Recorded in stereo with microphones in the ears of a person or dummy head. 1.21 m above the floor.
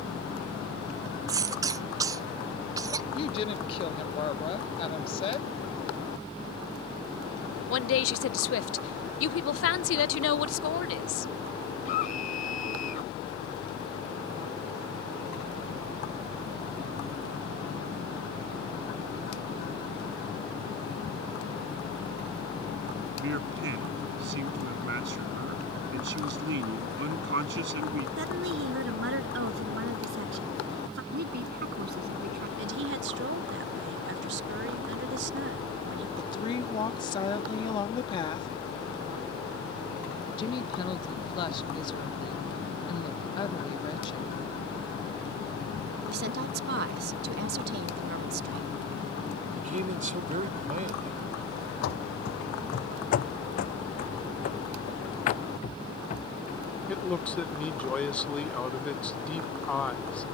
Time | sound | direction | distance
1.3 | a cough | 25° right (ahead or behind) | ?
3.1 | a woman speaking | 30° left (ahead or behind) | ?
7.7 | a woman speaking | 65° left (ahead or behind) | ?
11.8 | a scream | 55° left (ahead or behind) | ?
23.2 | a man speaking | 70° right (ahead or behind) | ?
28.2 | a woman speaking | 75° right (ahead or behind) | ?
31.1 | a woman speaking | 60° right (ahead or behind) | ?
32.6 | a woman speaking | 60° right (ahead or behind) | ?
36.2 | a woman speaking | 25° left (ahead or behind) | ?
40.4 | a woman speaking | 25° left (ahead or behind) | ?
46.1 | a woman speaking | 60° right (ahead or behind) | ?
49.6 | a man speaking | 45° right (ahead or behind) | ?
51.8 | running footsteps | 65° left (ahead or behind) | ?
56.9 | a man speaking | 10° left (ahead or behind) | ?